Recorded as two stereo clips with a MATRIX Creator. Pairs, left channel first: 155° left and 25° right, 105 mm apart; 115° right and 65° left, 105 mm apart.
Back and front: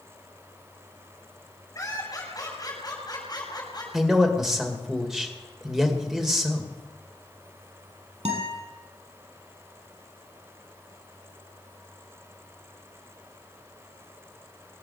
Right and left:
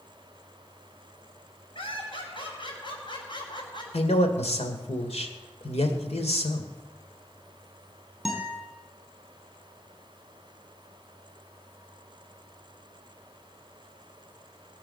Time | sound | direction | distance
1.8 | laughter | 145° right | 6 m
3.9 | a man speaking | 110° right | 2.5 m
8.2 | a guitar | 15° right | 5 m